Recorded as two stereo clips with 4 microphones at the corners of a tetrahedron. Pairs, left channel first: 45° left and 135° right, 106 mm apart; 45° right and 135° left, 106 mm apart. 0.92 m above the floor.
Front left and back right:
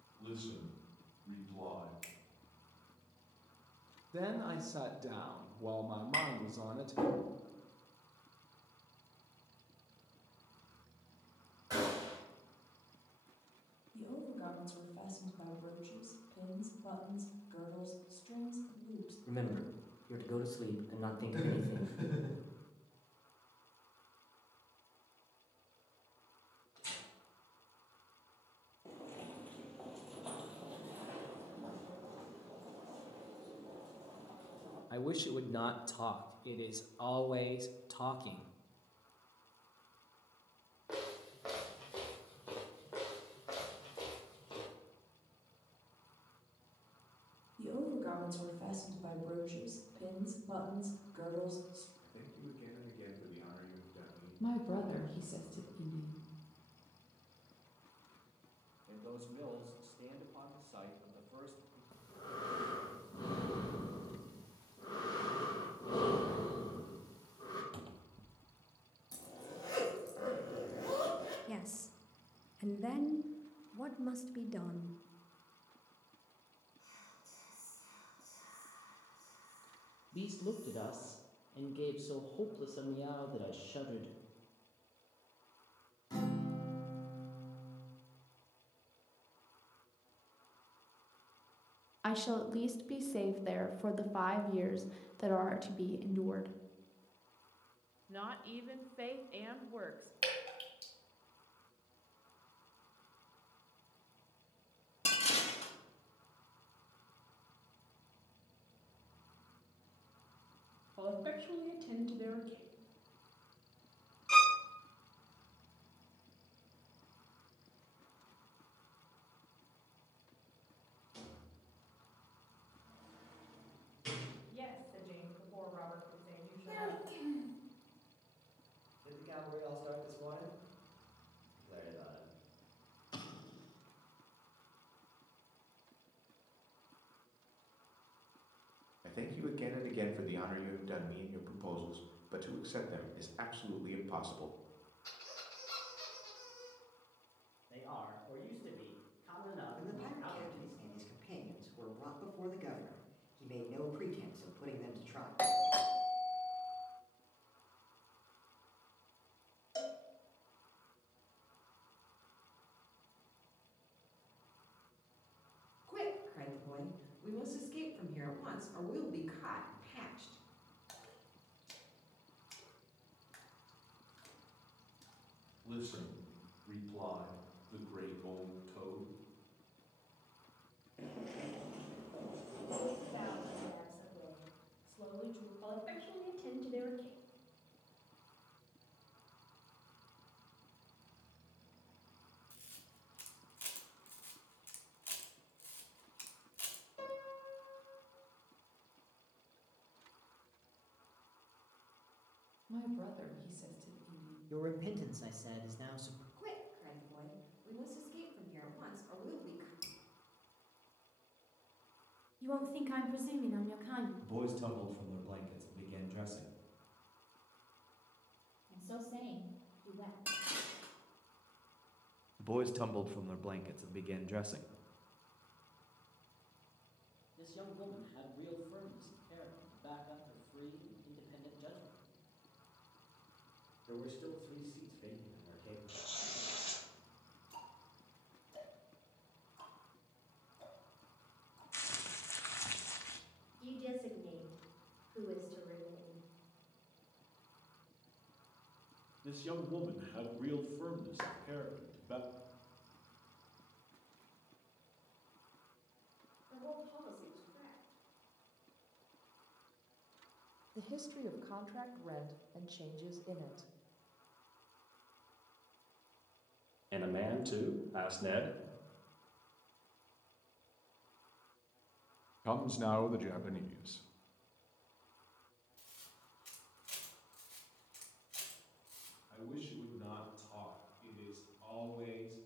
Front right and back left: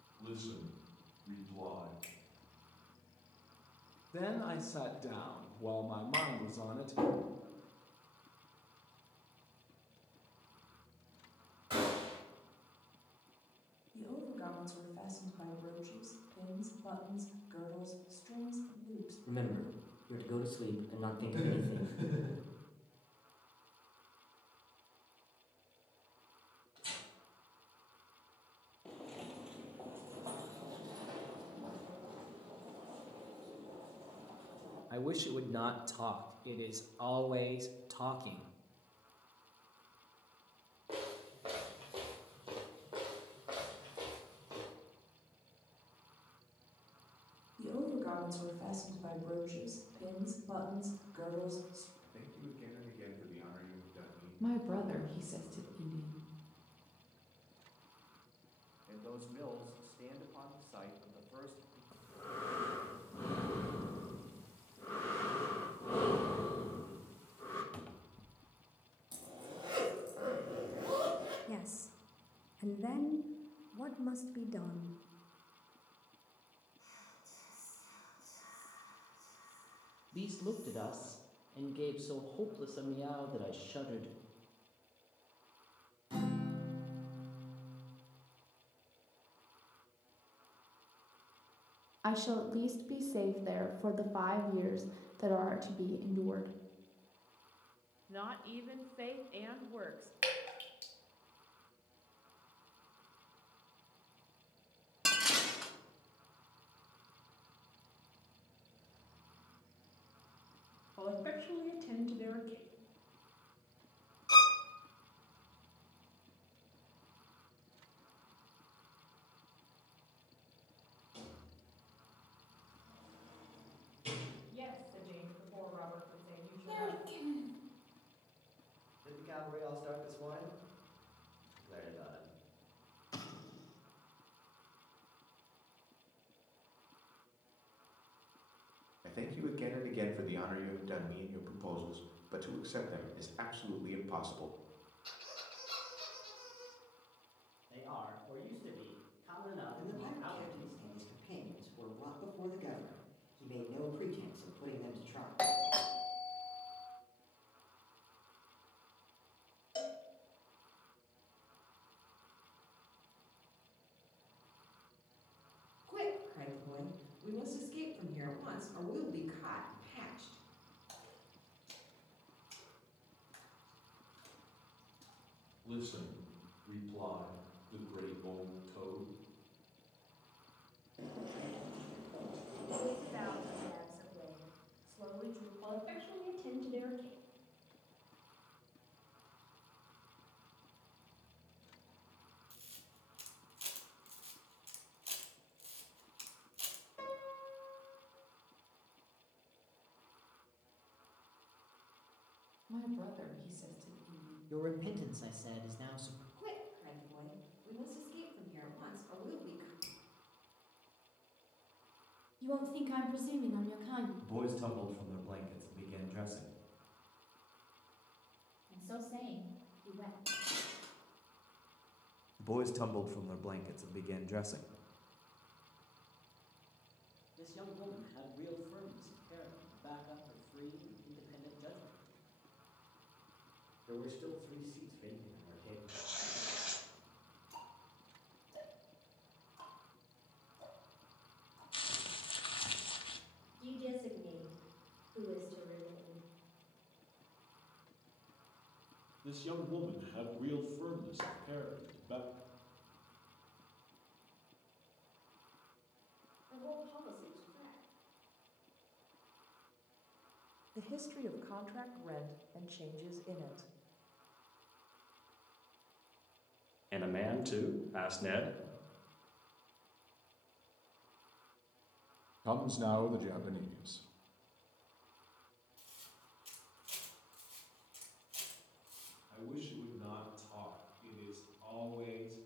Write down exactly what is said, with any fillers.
Listen, reply. Then I sat down while my mind was on it. The overgarments were fastened by brooches, pins, buttons, girdles, strings, and loops. Remember, you're to go to sleep and not think of anything. I wish it would not talk. It is always talking. The overgarments were fastened by brooches, pins, buttons, girdles. Thank you again and again for the honor you have done me. My brother, he says to the Indian. And those mills stand upon the site of the first. Yes. And then, what must be done? These looked at us and gave so hopeless a meow that I shuddered. I shall at least be safe there for the five years that are to be endured. Not even faith and works. I'll effectually attend to their case. Yes, said James before Robert could say, you should have. Did the cavalry all start this morning? Declared it on. I thank you again and again for the honor you have done me in your proposals, but to accept them is absolutely impossible. They are, or used to be, common enough. When the pirate captains and his companions were brought before the governor, he made no pretense of putting them to trial. Quick, cried the boy. We must escape from here at once, or we will be caught and patched. Listen, replied the great old toad. Eight thousand halves of way. Slowly droop while effectually attend to their cave. My brother, he says to the Indian. Your repentance, I said, is now so. Quick, cried the boy. We must escape from here at once, or we will be. You won't think I'm presuming on your kindness. The boys tumbled from their blankets and began dressing. And so saying, he wept. The boys tumbled from their blankets and began dressing. This young woman had real firmness of character to back up her free, independent judgment. There were still three seats vacant in our table. You designate who is to remain. This young woman had real firmness of character to back. Her whole policy was correct. The history of contract rent and changes in it. And a man, too? Asked Ned. Comes now the Japanese. I wish it would not talk. It is always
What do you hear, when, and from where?
0.2 s a man speaking: straight behind, 3 m
2.0 s a finger snap: 45° right, 1.0 m
4.1 s a man speaking: 95° right, 0.7 m
6.1 s tapping: 115° left, 4 m
11.7 s a gunshot: 170° left, 3 m
13.9 s a woman speaking: 15° left, 1.8 m
19.3 s a man speaking: 10° right, 1.3 m
21.3 s laughter: 140° left, 3.5 m
26.8 s tearing paper: 105° left, 3.5 m
28.9 s footsteps: 25° left, 1.0 m; by 34.8 s 170° left, 3 m
34.9 s a man speaking: 90° left, 0.6 m
40.9 s footsteps: 140° left, 2 m; by 44.7 s 85° left, 2.5 m
47.6 s a woman speaking: 170° right, 2.5 m
52.0 s a man speaking: 60° left, 1.5 m
54.4 s a woman speaking: 50° left, 0.7 m
58.9 s a man speaking: 155° right, 1.2 m
61.9 s breathing: 10° left, 1.2 m
67.7 s a cupboard door: 120° right, 0.5 m
69.1 s a zipper: 95° left, 1.4 m
71.5 s a woman speaking: 40° right, 0.6 m
76.8 s whispering: straight ahead, 1.4 m
80.1 s a woman speaking: 35° left, 0.6 m
86.1 s a guitar: 95° left, 1.6 m
92.0 s a woman speaking: 130° left, 0.8 m
98.1 s a woman speaking: 170° left, 0.5 m
100.2 s dripping: 155° right, 1.9 m
105.0 s dishes clattering: 50° left, 0.9 m
111.0 s a woman speaking: 100° right, 1.3 m
114.3 s a violin: 35° right, 0.5 m
121.1 s a rattle: 130° left, 3.5 m
124.5 s a woman speaking: 120° left, 3.5 m
126.7 s a child speaking: 160° left, 1.5 m
129.1 s a man speaking: 155° right, 1.8 m
133.1 s an explosion: 5° left, 0.6 m
139.0 s a man speaking: straight behind, 1.2 m
145.0 s a squeak: 105° left, 3.5 m
147.7 s a man speaking: 105° left, 2.5 m
149.7 s a man speaking: 45° right, 1.4 m
155.4 s a doorbell: straight ahead, 0.6 m
159.8 s a cowbell: 5° right, 1.0 m
165.9 s a woman speaking: 130° left, 2.5 m
170.9 s a splash: 135° left, 1.7 m
175.6 s a man speaking: 155° left, 2.5 m
181.0 s footsteps: 105° left, 1.1 m; by 183.7 s 170° left, 3 m
182.7 s a woman speaking: 70° left, 1.6 m
185.6 s a woman speaking: 115° left, 4 m
192.5 s a camera shutter: 115° left, 1.2 m
197.0 s a piano: 25° left, 1.0 m
202.7 s a woman speaking: straight behind, 1.6 m
204.5 s a man speaking: 175° left, 0.9 m
206.4 s a woman speaking: 165° left, 2.5 m
209.8 s dripping: 95° right, 1.5 m
212.4 s a woman speaking: 155° left, 1.3 m
214.2 s a man speaking: 150° right, 1.9 m
218.7 s a woman speaking: 55° left, 2.5 m
220.3 s dishes clattering: 150° left, 1.2 m
222.4 s a man speaking: 70° right, 0.6 m
227.4 s a man speaking: 10° left, 1.3 m
233.9 s a man speaking: 90° left, 2 m
235.9 s tearing paper: 55° left, 1.8 m
237.5 s ticking: 175° right, 3.5 m
241.7 s crumpling: 20° right, 0.5 m
243.6 s a woman speaking: 140° left, 3 m
249.2 s a man speaking: 150° left, 1.4 m
251.2 s a clap: 130° left, 1.1 m
256.5 s a woman speaking: straight behind, 2.5 m
260.8 s a woman speaking: 170° right, 0.7 m
266.9 s a man speaking: 145° right, 1.1 m
272.4 s a man speaking: 120° left, 0.6 m
275.8 s a camera shutter: 125° left, 3.5 m
279.3 s a man speaking: 120° left, 4 m